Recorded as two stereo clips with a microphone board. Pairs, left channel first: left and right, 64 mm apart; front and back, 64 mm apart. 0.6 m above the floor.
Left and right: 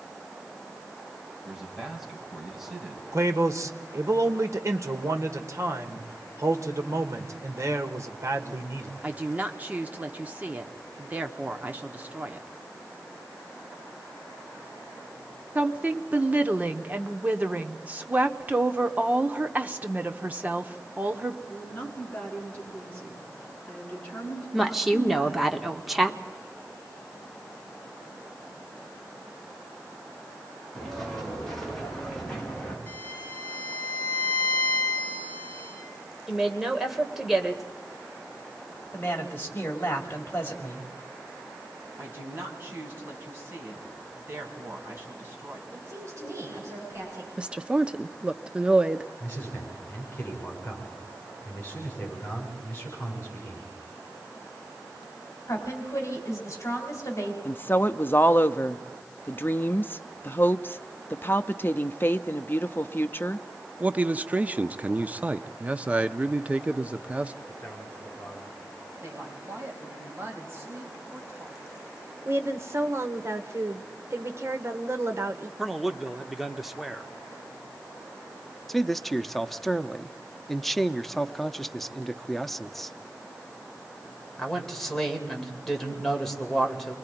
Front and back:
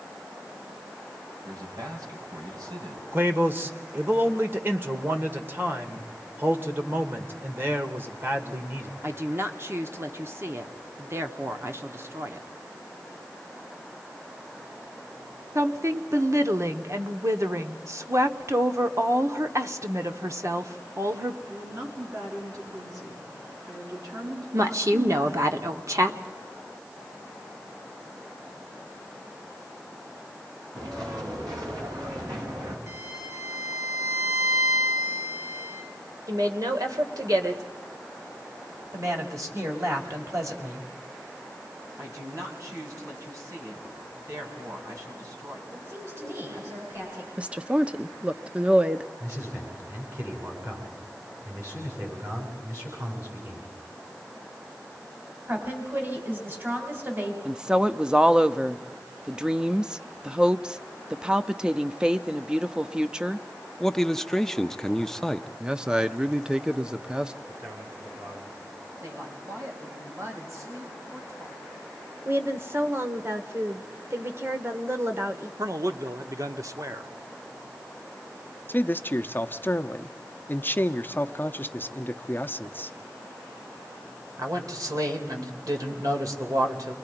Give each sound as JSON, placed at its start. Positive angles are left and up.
{"t": 1.4, "sound": "a man speaking", "azimuth_deg": -175, "distance_m": 4.5}
{"t": 3.1, "sound": "a man speaking", "azimuth_deg": -125, "distance_m": 1.6}
{"t": 9.0, "sound": "a woman speaking", "azimuth_deg": -150, "distance_m": 1.0}
{"t": 15.6, "sound": "a woman speaking", "azimuth_deg": -155, "distance_m": 1.2}
{"t": 21.5, "sound": "a woman speaking", "azimuth_deg": 155, "distance_m": 6.5}
{"t": 24.5, "sound": "a woman speaking", "azimuth_deg": -175, "distance_m": 1.4}
{"t": 30.8, "sound": "footsteps", "azimuth_deg": 175, "distance_m": 6.5}
{"t": 32.9, "sound": "a violin", "azimuth_deg": 155, "distance_m": 4.5}
{"t": 36.3, "sound": "a woman speaking", "azimuth_deg": -175, "distance_m": 2.0}
{"t": 38.9, "sound": "a man speaking", "azimuth_deg": 145, "distance_m": 3.0}
{"t": 42.0, "sound": "a woman speaking", "azimuth_deg": -145, "distance_m": 4.5}
{"t": 45.7, "sound": "a woman speaking", "azimuth_deg": -135, "distance_m": 7.5}
{"t": 47.4, "sound": "a woman speaking", "azimuth_deg": -140, "distance_m": 0.6}
{"t": 49.2, "sound": "a man speaking", "azimuth_deg": 150, "distance_m": 7.5}
{"t": 55.5, "sound": "a woman speaking", "azimuth_deg": 125, "distance_m": 3.0}
{"t": 57.5, "sound": "a woman speaking", "azimuth_deg": 110, "distance_m": 0.7}
{"t": 63.8, "sound": "a man speaking", "azimuth_deg": -75, "distance_m": 0.6}
{"t": 65.6, "sound": "a man speaking", "azimuth_deg": -120, "distance_m": 0.6}
{"t": 67.5, "sound": "a man speaking", "azimuth_deg": 155, "distance_m": 8.5}
{"t": 69.0, "sound": "a woman speaking", "azimuth_deg": -145, "distance_m": 4.0}
{"t": 72.2, "sound": "a woman speaking", "azimuth_deg": -135, "distance_m": 1.6}
{"t": 75.6, "sound": "a man speaking", "azimuth_deg": 180, "distance_m": 1.0}
{"t": 78.7, "sound": "a man speaking", "azimuth_deg": 5, "distance_m": 0.7}
{"t": 84.4, "sound": "a man speaking", "azimuth_deg": 175, "distance_m": 2.5}